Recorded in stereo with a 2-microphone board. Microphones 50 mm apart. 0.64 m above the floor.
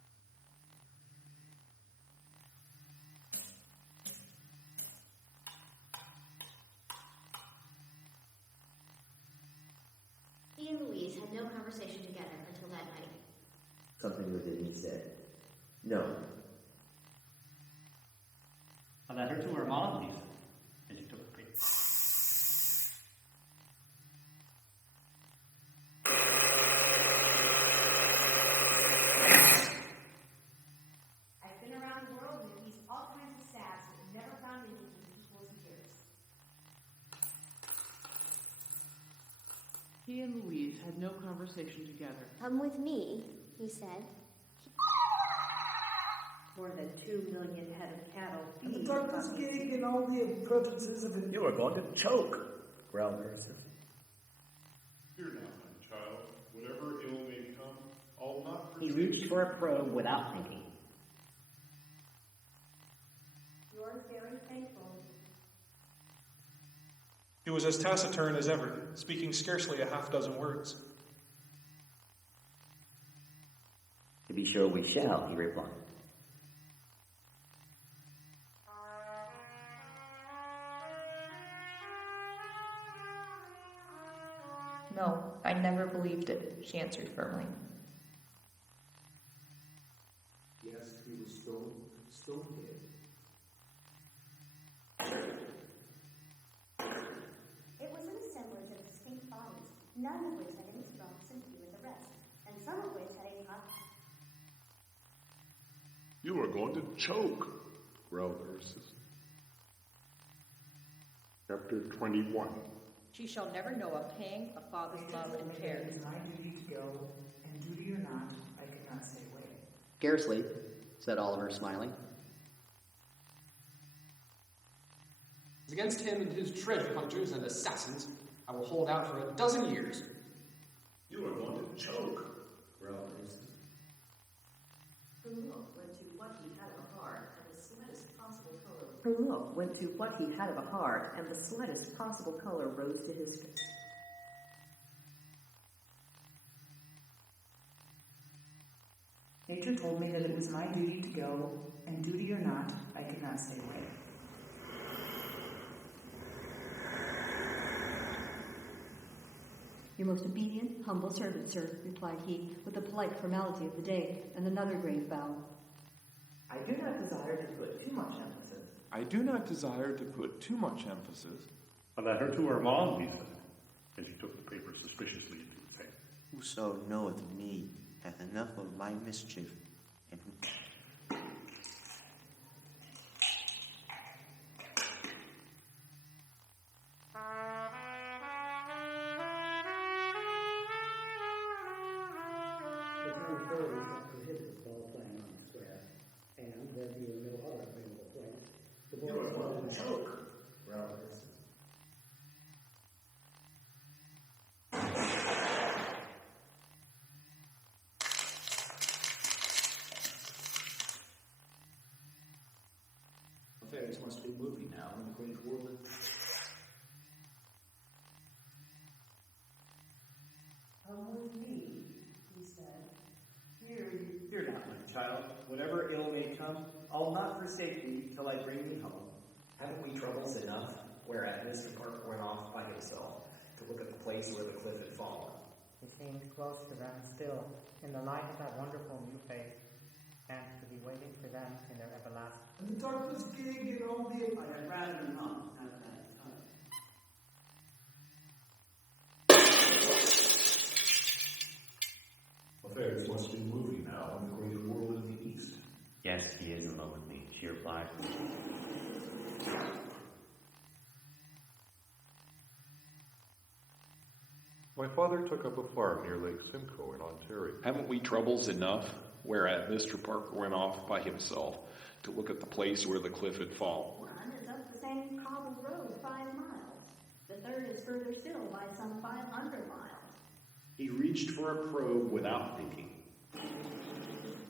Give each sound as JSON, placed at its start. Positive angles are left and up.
{"t": 3.3, "sound": "a dropped coin", "side_deg": -25, "distance_m": 1.8}
{"t": 5.5, "sound": "cutlery clinking", "side_deg": 30, "distance_m": 1.0}
{"t": 10.6, "sound": "a woman speaking", "side_deg": -10, "distance_m": 2.0}
{"t": 14.0, "sound": "a man speaking", "side_deg": 45, "distance_m": 0.9}
{"t": 19.1, "sound": "a man speaking", "side_deg": -20, "distance_m": 1.2}
{"t": 21.5, "sound": "a hiss", "side_deg": 85, "distance_m": 1.2}
{"t": 26.1, "sound": "a buzzer", "side_deg": 35, "distance_m": 0.8}
{"t": 31.4, "sound": "a woman speaking", "side_deg": 45, "distance_m": 3.0}
{"t": 37.1, "sound": "a dropped coin", "side_deg": -20, "distance_m": 1.1}
{"t": 40.1, "sound": "a woman speaking", "side_deg": 15, "distance_m": 0.6}
{"t": 42.4, "sound": "a woman speaking", "side_deg": -5, "distance_m": 0.6}
{"t": 44.8, "sound": "laughter", "side_deg": -45, "distance_m": 0.8}
{"t": 46.5, "sound": "a woman speaking", "side_deg": 35, "distance_m": 1.3}
{"t": 48.6, "sound": "a man speaking", "side_deg": 60, "distance_m": 1.7}
{"t": 51.3, "sound": "a man speaking", "side_deg": -45, "distance_m": 0.6}
{"t": 55.2, "sound": "a man speaking", "side_deg": 20, "distance_m": 2.0}
{"t": 58.8, "sound": "a man speaking", "side_deg": 30, "distance_m": 0.8}
{"t": 63.7, "sound": "a woman speaking", "side_deg": 45, "distance_m": 3.0}
{"t": 67.5, "sound": "a man speaking", "side_deg": -10, "distance_m": 0.9}
{"t": 74.3, "sound": "a man speaking", "side_deg": 40, "distance_m": 0.7}
{"t": 78.7, "sound": "a trumpet", "side_deg": 55, "distance_m": 2.5}
{"t": 84.9, "sound": "a woman speaking", "side_deg": -10, "distance_m": 0.9}
{"t": 90.6, "sound": "a man speaking", "side_deg": 0, "distance_m": 1.5}
{"t": 95.0, "sound": "a gunshot", "side_deg": 30, "distance_m": 2.5}
{"t": 97.8, "sound": "a woman speaking", "side_deg": -30, "distance_m": 1.4}
{"t": 103.7, "sound": "a squeak", "side_deg": -25, "distance_m": 3.0}
{"t": 106.2, "sound": "a man speaking", "side_deg": -20, "distance_m": 0.6}
{"t": 111.5, "sound": "a man speaking", "side_deg": -25, "distance_m": 0.6}
{"t": 113.1, "sound": "a woman speaking", "side_deg": 5, "distance_m": 0.8}
{"t": 114.9, "sound": "a woman speaking", "side_deg": 45, "distance_m": 2.5}
{"t": 120.0, "sound": "a man speaking", "side_deg": 15, "distance_m": 0.7}
{"t": 125.7, "sound": "a man speaking", "side_deg": 5, "distance_m": 1.7}
{"t": 131.1, "sound": "a man speaking", "side_deg": 5, "distance_m": 3.5}
{"t": 135.2, "sound": "a woman speaking", "side_deg": 5, "distance_m": 3.5}
{"t": 139.0, "sound": "a woman speaking", "side_deg": 40, "distance_m": 0.9}
{"t": 143.6, "sound": "a clink", "side_deg": 60, "distance_m": 1.7}
{"t": 149.5, "sound": "a woman speaking", "side_deg": 50, "distance_m": 1.5}
{"t": 153.6, "sound": "breathing", "side_deg": 65, "distance_m": 2.0}
{"t": 160.0, "sound": "a woman speaking", "side_deg": 15, "distance_m": 1.0}
{"t": 166.5, "sound": "a man speaking", "side_deg": 35, "distance_m": 1.8}
{"t": 168.9, "sound": "a man speaking", "side_deg": 10, "distance_m": 0.5}
{"t": 172.0, "sound": "a man speaking", "side_deg": 35, "distance_m": 0.9}
{"t": 176.3, "sound": "a man speaking", "side_deg": 5, "distance_m": 0.6}
{"t": 180.4, "sound": "a rattle", "side_deg": 60, "distance_m": 1.9}
{"t": 187.1, "sound": "a trumpet", "side_deg": -20, "distance_m": 0.7}
{"t": 193.0, "sound": "a man speaking", "side_deg": -30, "distance_m": 2.0}
{"t": 199.0, "sound": "a man speaking", "side_deg": 55, "distance_m": 2.0}
{"t": 204.7, "sound": "an explosion", "side_deg": 35, "distance_m": 3.0}
{"t": 208.0, "sound": "crumpling", "side_deg": -15, "distance_m": 0.8}
{"t": 213.6, "sound": "a man speaking", "side_deg": 5, "distance_m": 2.0}
{"t": 215.8, "sound": "a squeak", "side_deg": 30, "distance_m": 3.5}
{"t": 220.8, "sound": "a woman speaking", "side_deg": 60, "distance_m": 3.0}
{"t": 224.3, "sound": "a man speaking", "side_deg": 60, "distance_m": 1.5}
{"t": 229.6, "sound": "a man speaking", "side_deg": 70, "distance_m": 2.0}
{"t": 235.8, "sound": "a man speaking", "side_deg": -45, "distance_m": 0.7}
{"t": 242.6, "sound": "a man speaking", "side_deg": 5, "distance_m": 4.5}
{"t": 244.4, "sound": "a woman speaking", "side_deg": 65, "distance_m": 3.5}
{"t": 246.7, "sound": "a squeak", "side_deg": -20, "distance_m": 0.6}
{"t": 249.3, "sound": "breaking glass", "side_deg": -15, "distance_m": 0.7}
{"t": 252.6, "sound": "a man speaking", "side_deg": 60, "distance_m": 2.5}
{"t": 256.0, "sound": "a man speaking", "side_deg": -30, "distance_m": 0.9}
{"t": 258.0, "sound": "a drawer", "side_deg": 70, "distance_m": 3.5}
{"t": 264.8, "sound": "a man speaking", "side_deg": -30, "distance_m": 0.6}
{"t": 267.6, "sound": "a man speaking", "side_deg": -20, "distance_m": 0.6}
{"t": 273.9, "sound": "a woman speaking", "side_deg": 25, "distance_m": 1.8}
{"t": 280.8, "sound": "a man speaking", "side_deg": 10, "distance_m": 1.4}
{"t": 283.3, "sound": "a drawer", "side_deg": -5, "distance_m": 4.5}